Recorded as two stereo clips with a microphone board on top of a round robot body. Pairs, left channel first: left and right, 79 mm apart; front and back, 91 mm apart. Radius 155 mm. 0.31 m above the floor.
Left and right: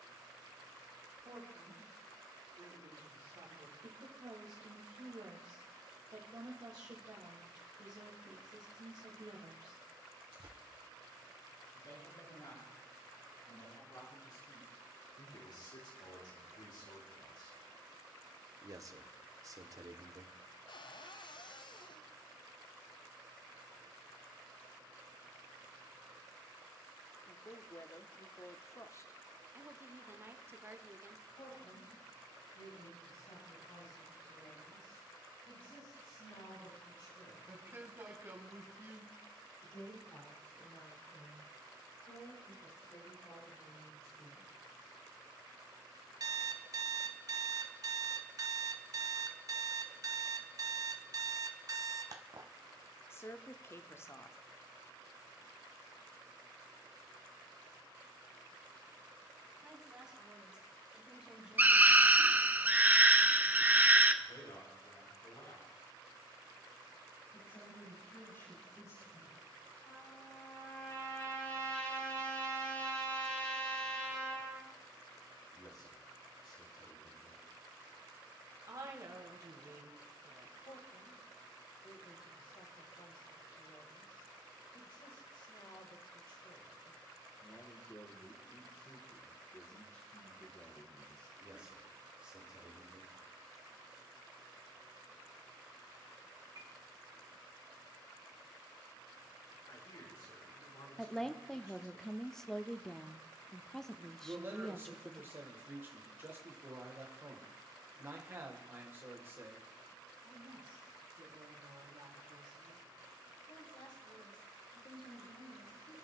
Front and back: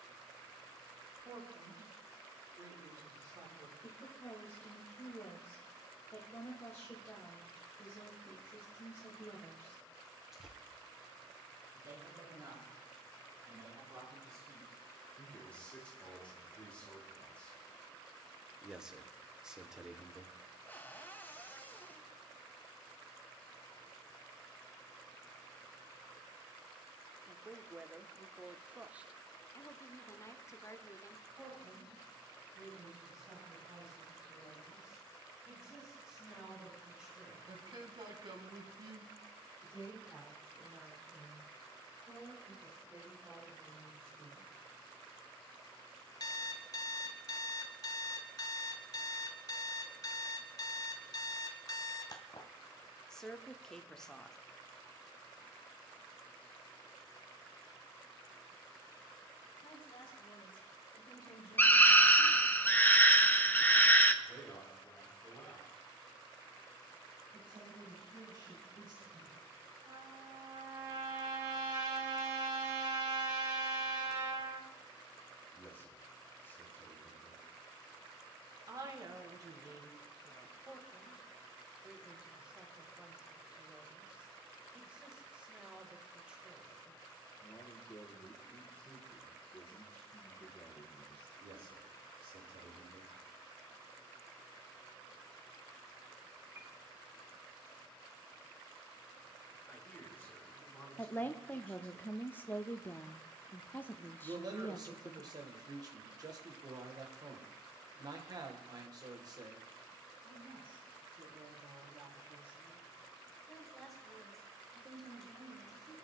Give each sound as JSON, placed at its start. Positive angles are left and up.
{"t": 1.2, "sound": "a man speaking", "azimuth_deg": -130, "distance_m": 5.5}
{"t": 3.8, "sound": "a woman speaking", "azimuth_deg": -60, "distance_m": 2.0}
{"t": 10.3, "sound": "tearing paper", "azimuth_deg": -95, "distance_m": 4.0}
{"t": 11.7, "sound": "a man speaking", "azimuth_deg": 130, "distance_m": 6.0}
{"t": 15.2, "sound": "a man speaking", "azimuth_deg": 75, "distance_m": 5.0}
{"t": 18.6, "sound": "a man speaking", "azimuth_deg": -100, "distance_m": 1.7}
{"t": 20.7, "sound": "a cupboard door", "azimuth_deg": 70, "distance_m": 0.8}
{"t": 27.3, "sound": "a woman speaking", "azimuth_deg": 115, "distance_m": 1.0}
{"t": 29.5, "sound": "a woman speaking", "azimuth_deg": -45, "distance_m": 1.1}
{"t": 31.3, "sound": "a man speaking", "azimuth_deg": 100, "distance_m": 9.0}
{"t": 37.5, "sound": "a man speaking", "azimuth_deg": -145, "distance_m": 3.0}
{"t": 39.6, "sound": "a woman speaking", "azimuth_deg": 120, "distance_m": 6.5}
{"t": 46.2, "sound": "an alarm clock", "azimuth_deg": -45, "distance_m": 1.2}
{"t": 53.1, "sound": "a woman speaking", "azimuth_deg": 80, "distance_m": 1.1}
{"t": 59.6, "sound": "a woman speaking", "azimuth_deg": -15, "distance_m": 3.0}
{"t": 61.6, "sound": "a scream", "azimuth_deg": -45, "distance_m": 1.5}
{"t": 64.2, "sound": "a man speaking", "azimuth_deg": 75, "distance_m": 6.0}
{"t": 67.3, "sound": "a woman speaking", "azimuth_deg": 140, "distance_m": 8.0}
{"t": 69.9, "sound": "a trumpet", "azimuth_deg": 125, "distance_m": 3.5}
{"t": 75.5, "sound": "a man speaking", "azimuth_deg": 65, "distance_m": 3.5}
{"t": 78.7, "sound": "a woman speaking", "azimuth_deg": -130, "distance_m": 2.5}
{"t": 80.6, "sound": "a man speaking", "azimuth_deg": 105, "distance_m": 2.5}
{"t": 87.4, "sound": "a man speaking", "azimuth_deg": 50, "distance_m": 2.0}
{"t": 91.4, "sound": "a man speaking", "azimuth_deg": -165, "distance_m": 6.0}
{"t": 96.5, "sound": "a piano", "azimuth_deg": -120, "distance_m": 1.1}
{"t": 99.7, "sound": "a man speaking", "azimuth_deg": 70, "distance_m": 4.5}
{"t": 101.0, "sound": "a woman speaking", "azimuth_deg": 15, "distance_m": 0.9}
{"t": 104.2, "sound": "a man speaking", "azimuth_deg": -145, "distance_m": 2.0}
{"t": 110.2, "sound": "a woman speaking", "azimuth_deg": -130, "distance_m": 5.0}
{"t": 113.5, "sound": "a woman speaking", "azimuth_deg": 90, "distance_m": 4.0}